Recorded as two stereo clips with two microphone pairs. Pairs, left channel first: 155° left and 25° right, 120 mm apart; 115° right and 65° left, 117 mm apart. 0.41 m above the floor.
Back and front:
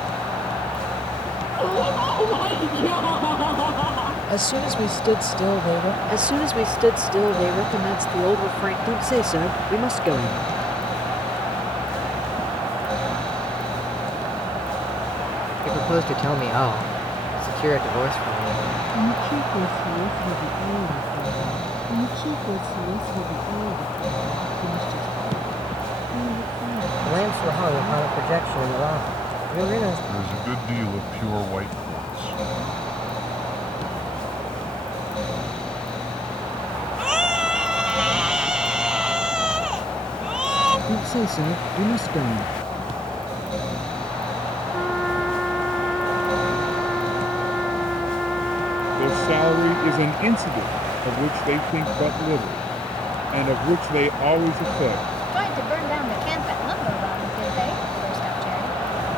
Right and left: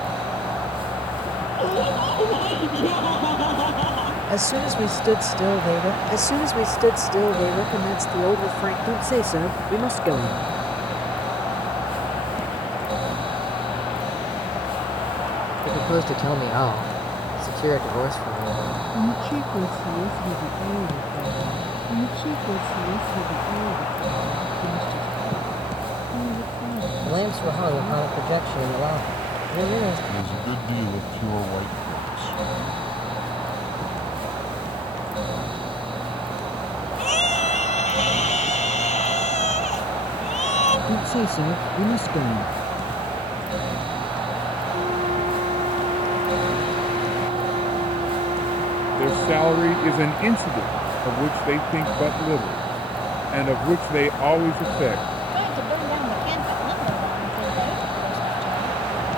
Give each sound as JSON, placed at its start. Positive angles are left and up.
{"t": 1.5, "sound": "laughter", "azimuth_deg": -125}
{"t": 4.3, "sound": "a woman speaking", "azimuth_deg": 125}
{"t": 6.1, "sound": "a woman speaking", "azimuth_deg": -90}
{"t": 8.8, "sound": "a man speaking", "azimuth_deg": 45}
{"t": 15.7, "sound": "a man speaking", "azimuth_deg": -125}
{"t": 18.9, "sound": "a woman speaking", "azimuth_deg": 155}
{"t": 21.9, "sound": "a woman speaking", "azimuth_deg": -75}
{"t": 27.1, "sound": "a man speaking", "azimuth_deg": 40}
{"t": 30.1, "sound": "a man speaking", "azimuth_deg": -100}
{"t": 37.0, "sound": "a scream", "azimuth_deg": -105}
{"t": 40.9, "sound": "a man speaking", "azimuth_deg": -145}
{"t": 44.7, "sound": "a trumpet", "azimuth_deg": 65}
{"t": 49.0, "sound": "a man speaking", "azimuth_deg": -10}
{"t": 55.3, "sound": "a woman speaking", "azimuth_deg": 70}